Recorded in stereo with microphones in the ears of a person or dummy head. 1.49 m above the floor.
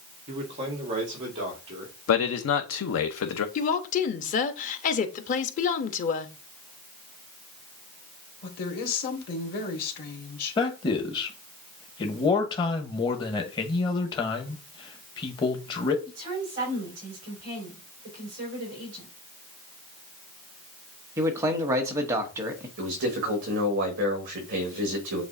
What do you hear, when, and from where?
0.3 s a man speaking: 35° right (ahead or behind), 1.0 m
2.1 s a man speaking: 75° left (ahead or behind), 0.7 m
3.5 s a woman speaking: 45° left (ahead or behind), 0.7 m
8.4 s a woman speaking: 55° left (ahead or behind), 1.5 m
10.6 s a man speaking: 30° left (ahead or behind), 0.8 m
16.1 s a woman speaking: 35° right (ahead or behind), 3 m
21.2 s a man speaking: 20° right (ahead or behind), 0.8 m
22.8 s a man speaking: 55° right (ahead or behind), 1.4 m